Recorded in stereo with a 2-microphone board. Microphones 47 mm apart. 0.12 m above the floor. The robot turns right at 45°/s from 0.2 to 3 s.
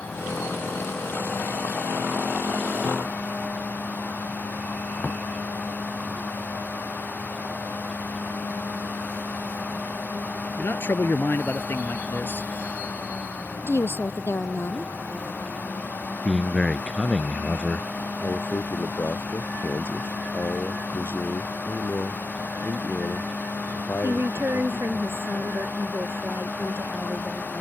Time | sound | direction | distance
5.0 | a drawer | 30° left (ahead or behind) | ?
10.6 | a man speaking | 45° left (ahead or behind) | ?
13.6 | a woman speaking | 55° left (ahead or behind) | ?
16.2 | a man speaking | 15° left (ahead or behind) | ?
18.2 | a man speaking | 55° left (ahead or behind) | ?
24.0 | a woman speaking | 60° right (ahead or behind) | ?